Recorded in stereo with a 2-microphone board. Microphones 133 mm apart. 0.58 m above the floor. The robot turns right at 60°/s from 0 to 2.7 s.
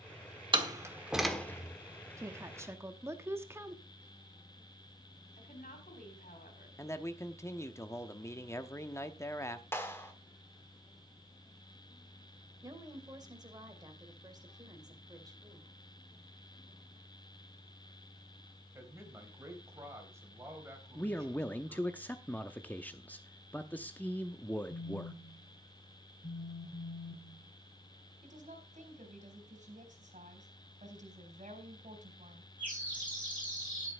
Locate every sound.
0.5 s a door slam: 35° right (ahead or behind), 1.3 m; by 1.8 s 30° left (ahead or behind), 1.3 m
2.2 s a woman speaking: 20° right (ahead or behind), 1.1 m
5.4 s a woman speaking: 75° left (ahead or behind), 4 m
6.8 s a man speaking: 20° left (ahead or behind), 0.9 m
9.7 s a clap: 20° left (ahead or behind), 1.4 m
12.6 s a woman speaking: 30° right (ahead or behind), 2.5 m
18.8 s a man speaking: 20° right (ahead or behind), 4 m
20.9 s a man speaking: 15° left (ahead or behind), 0.7 m
24.7 s a phone buzzing: 75° left (ahead or behind), 3 m
28.2 s a woman speaking: 65° right (ahead or behind), 4 m
32.6 s a bird: 10° left (ahead or behind), 7 m